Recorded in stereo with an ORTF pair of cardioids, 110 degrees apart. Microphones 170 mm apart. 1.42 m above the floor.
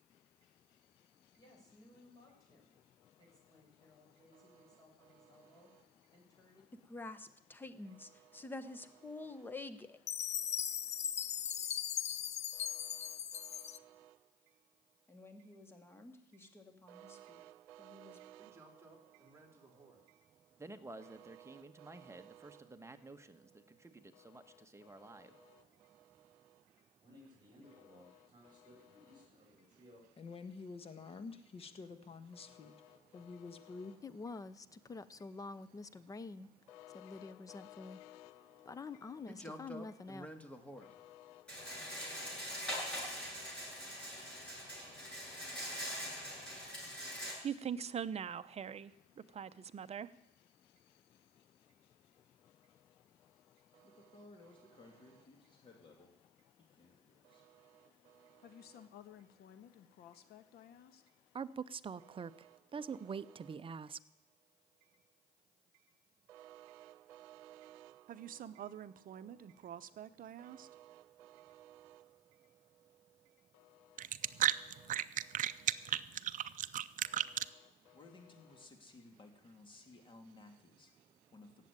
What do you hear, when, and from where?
1.4 s a woman speaking: 20° left, 7 m
6.7 s a woman speaking: 10° left, 1.1 m
10.1 s a chime: 40° left, 0.6 m
15.1 s a woman speaking: 15° left, 2.5 m
18.4 s a man speaking: 15° right, 4 m
20.6 s a man speaking: 15° right, 1.2 m
27.0 s a man speaking: 25° right, 4.5 m
30.2 s a woman speaking: 35° left, 1.5 m
34.0 s a woman speaking: 20° left, 0.8 m
39.3 s a man speaking: 10° left, 1.9 m
41.5 s a rattle: 5° left, 8.5 m
47.4 s a woman speaking: 40° right, 0.7 m
53.8 s a man speaking: 30° left, 3 m
58.4 s a woman speaking: 65° left, 1.6 m
61.4 s a woman speaking: 30° right, 0.6 m
68.1 s a woman speaking: 55° right, 0.7 m
74.0 s chewing: 50° right, 0.5 m
77.9 s a man speaking: 30° left, 3 m